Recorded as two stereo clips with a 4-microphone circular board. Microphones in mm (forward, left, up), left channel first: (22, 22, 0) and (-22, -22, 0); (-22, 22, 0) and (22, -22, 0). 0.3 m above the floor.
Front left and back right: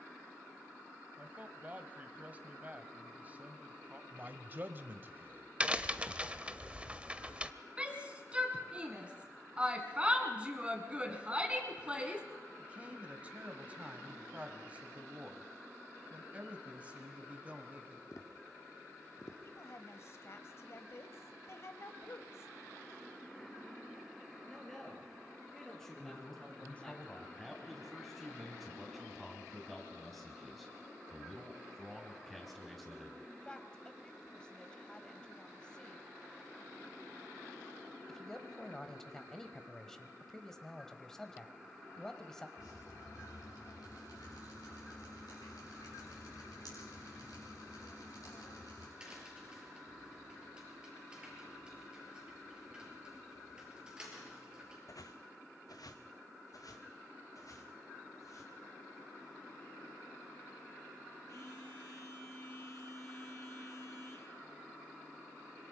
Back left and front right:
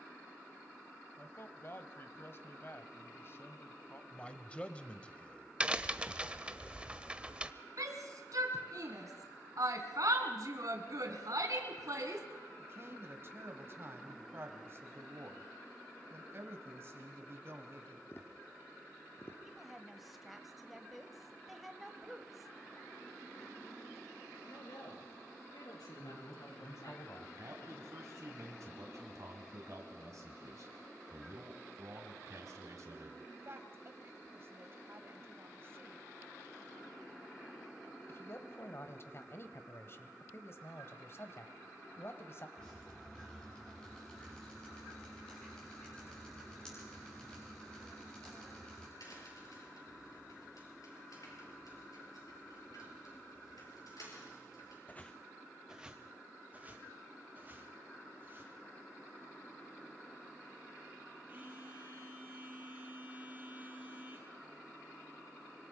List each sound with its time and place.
1.2 s a man speaking: 170° left, 1.3 m
4.1 s a man speaking: 165° right, 1.0 m
5.6 s a crack: 90° right, 0.7 m
7.8 s a shout: 65° right, 3 m
12.6 s a man speaking: 75° right, 2 m
18.1 s tapping: 85° left, 2 m
19.4 s a woman speaking: 45° left, 1.2 m
24.4 s a man speaking: 130° left, 5 m
26.0 s a man speaking: 110° left, 2 m
27.4 s a man speaking: 40° right, 2.5 m
33.3 s a woman speaking: 25° right, 1.9 m
38.1 s a man speaking: 125° left, 1.4 m
42.6 s dripping: 60° left, 6.5 m
49.0 s a crack: 150° left, 6.5 m
54.9 s footsteps: 75° left, 0.9 m; by 58.5 s 10° left, 5.5 m
61.3 s a phone buzzing: 15° left, 7 m